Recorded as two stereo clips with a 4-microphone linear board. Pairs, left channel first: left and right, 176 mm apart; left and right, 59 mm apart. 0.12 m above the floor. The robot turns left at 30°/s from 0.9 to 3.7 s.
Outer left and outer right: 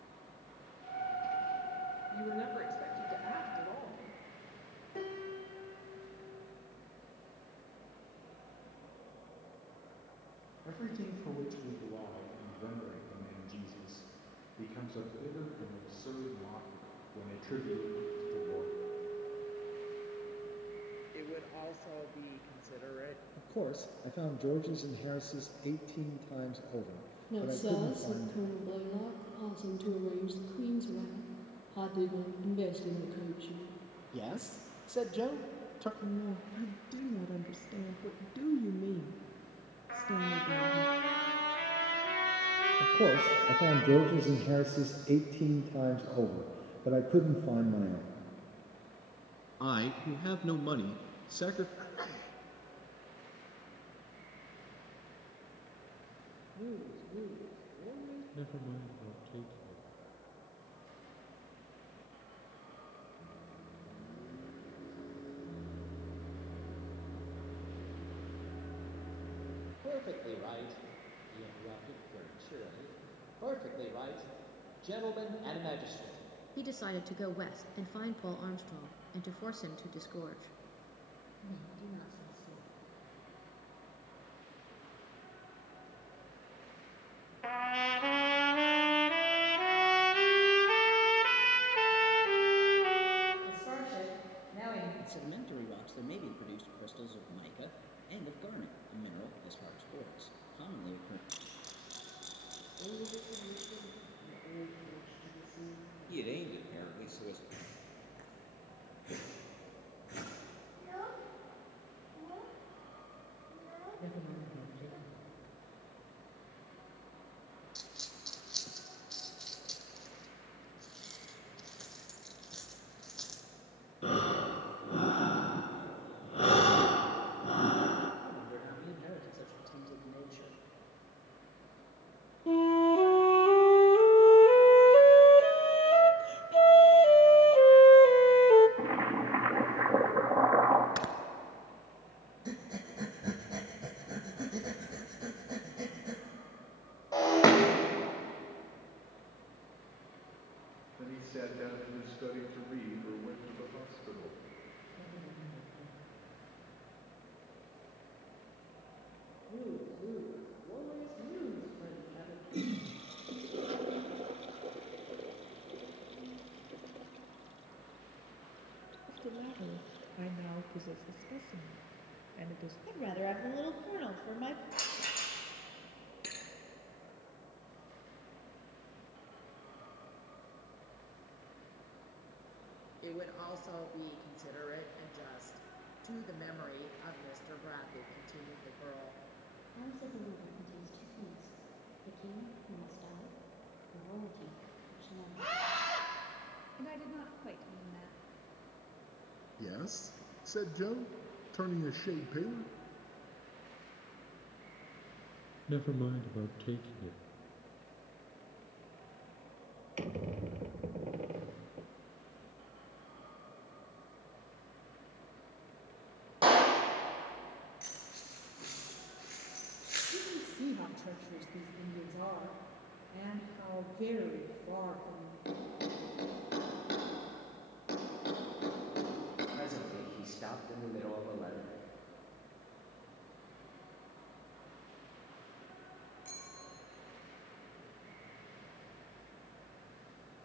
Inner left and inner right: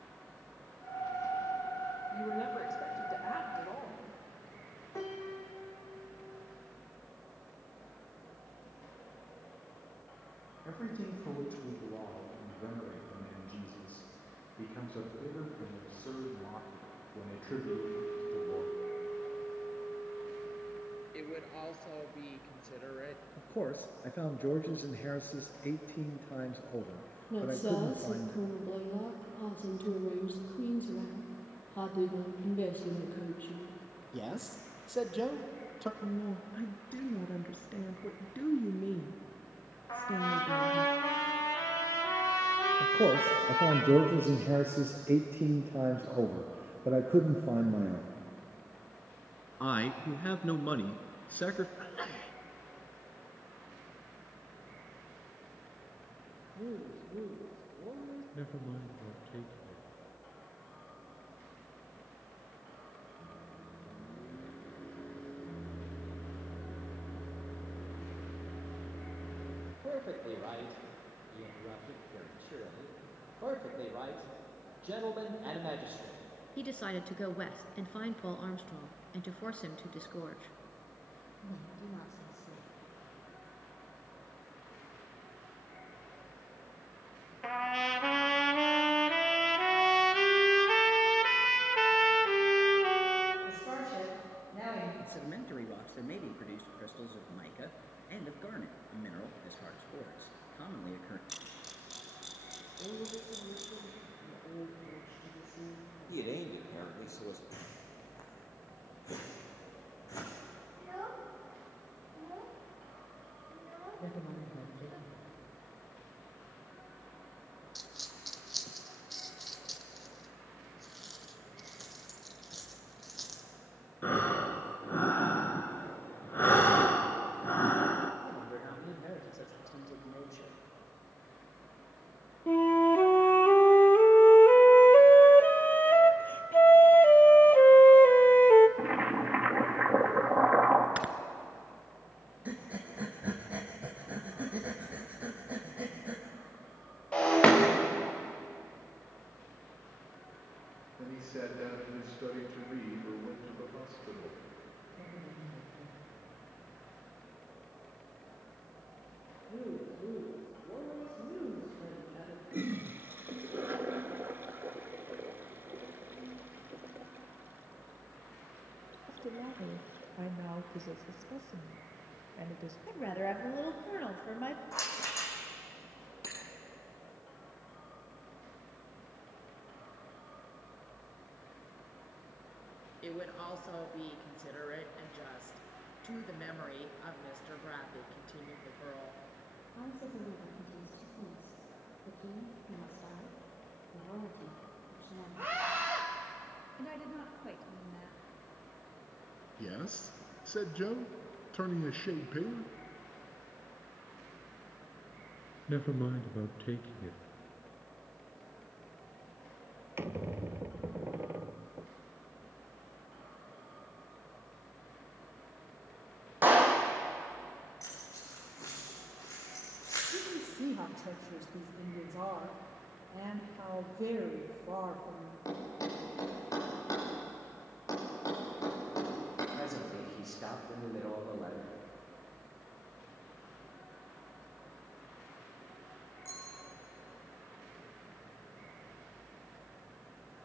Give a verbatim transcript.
You were never expected to act at all. Everything for which the law and venerate the man Jesus becomes a bitter and absurd mockery when attributed to the Lord. It would also be considerate. Of course, I found George's and Harris's eighteen times over, but I couldn't find them. Yes, said Joe. Tur- no, I do not understand. What do you mean? Of course, I found George's and Harris's eighteen times over, but I couldn't find my own. I, who have no money, sacrifice. Never mind, I'll take it. Perfectly right, he interrupted very cheerily. Perfectly right. Gentlemen and magistrate. He decided to go west and find Paul Armstrong and to force him to disgorge. The starship, now in sedimentary rocks, there may be produced crystals of mica and of garnet, a mineral as hard as quartz, commonly occurring. All of it was written in old Portuguese. He had aimed apparently so as. Sat down in his study to read or went to the hospital. News, news, glorious news, friend Chatterton. Mister Latter, I now possess a specimen, and it is I'd rather have the little colonel for my. It would also be considerate and just to the memory of Mister Bradley, continued the girl. Hans of Aruba continues to feast. The king, who must die, the royalty, which never. And I did not quite mean that. Yes, said Joe, turning a shade paler. Never mind about taking it. See how treacherous these Indians are, and how very far from. Presently, he stopped in the middle of a letter.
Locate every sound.
2.1 s a woman speaking: 90° left, 5 m; by 4.2 s 40° left, 5 m
5.0 s a piano: 55° left (ahead or behind), 5 m
10.7 s a man speaking: 25° left (ahead or behind), 6 m
17.6 s a bell: 75° left (ahead or behind), 8.5 m
21.1 s a woman speaking: 15° left (ahead or behind), 1.7 m
23.4 s a man speaking: 30° left (ahead or behind), 1.7 m
27.3 s a woman speaking: 30° left (ahead or behind), 4 m
34.1 s a man speaking: 5° right (ahead or behind), 3 m
36.0 s a woman speaking: 25° left (ahead or behind), 1.4 m
39.9 s a trumpet: 80° left, 7 m
42.8 s a man speaking: 35° right (ahead or behind), 2 m
49.6 s a man speaking: 25° left (ahead or behind), 1.1 m
51.8 s a sneeze: 20° left (ahead or behind), 1.2 m
56.5 s a woman speaking: 65° right (ahead or behind), 3.5 m
58.3 s a man speaking: 30° left (ahead or behind), 1.8 m
63.2 s a microwave: 25° left (ahead or behind), 1.2 m
69.8 s a man speaking: 25° right (ahead or behind), 4.5 m
76.6 s a woman speaking: 20° left (ahead or behind), 1.5 m
81.4 s a woman speaking: 55° left (ahead or behind), 3.5 m
87.4 s a trumpet: 5° left (ahead or behind), 2.0 m
93.5 s a woman speaking: 10° left (ahead or behind), 8 m
95.0 s a man speaking: 35° left (ahead or behind), 2 m
101.3 s a camera shutter: 5° right (ahead or behind), 4.5 m
102.8 s a woman speaking: 50° left (ahead or behind), 3.5 m
106.1 s a man speaking: 60° left (ahead or behind), 3 m
107.5 s a whoosh: 75° left (ahead or behind), 6 m
110.8 s a child speaking: 15° right (ahead or behind), 6 m
114.0 s a man speaking: 80° left, 8 m
117.8 s a dropped coin: centre (ahead or behind), 1.9 m
124.0 s breathing: 40° left (ahead or behind), 1.6 m
128.2 s a man speaking: 60° left (ahead or behind), 5 m
132.5 s a flute: 35° left (ahead or behind), 0.9 m
138.8 s boiling: 15° right (ahead or behind), 3.5 m
141.0 s snoring: 25° right (ahead or behind), 1.0 m
142.4 s breathing: 25° right (ahead or behind), 3 m
147.1 s breaking glass: 20° left (ahead or behind), 5 m
151.0 s a man speaking: 10° right (ahead or behind), 7.5 m
155.0 s a man speaking: 45° right (ahead or behind), 7.5 m
159.5 s a woman speaking: 20° left (ahead or behind), 6 m
162.5 s a toilet flushing: 40° right (ahead or behind), 0.9 m
169.1 s a woman speaking: 60° right (ahead or behind), 2 m
172.9 s a woman speaking: 40° left (ahead or behind), 3 m
174.7 s a rattle: 55° left (ahead or behind), 4 m
176.2 s a thud: 70° left (ahead or behind), 2.0 m
183.0 s a woman speaking: 20° left (ahead or behind), 1.9 m
189.8 s a woman speaking: 35° left (ahead or behind), 4.5 m
195.4 s a scream: 35° right (ahead or behind), 3 m
196.8 s a woman speaking: centre (ahead or behind), 2.5 m
199.6 s a man speaking: 20° left (ahead or behind), 1.4 m
205.7 s a man speaking: 30° left (ahead or behind), 1.2 m
210.0 s a squeak: 45° right (ahead or behind), 0.7 m
216.4 s a clap: 30° right (ahead or behind), 4 m
217.8 s keys jangling: 60° left (ahead or behind), 9 m
220.1 s a woman speaking: 65° right (ahead or behind), 4 m
225.4 s a thud: 70° left (ahead or behind), 7.5 m
229.6 s a man speaking: 5° left (ahead or behind), 7.5 m
236.2 s a clink: 45° left (ahead or behind), 7.5 m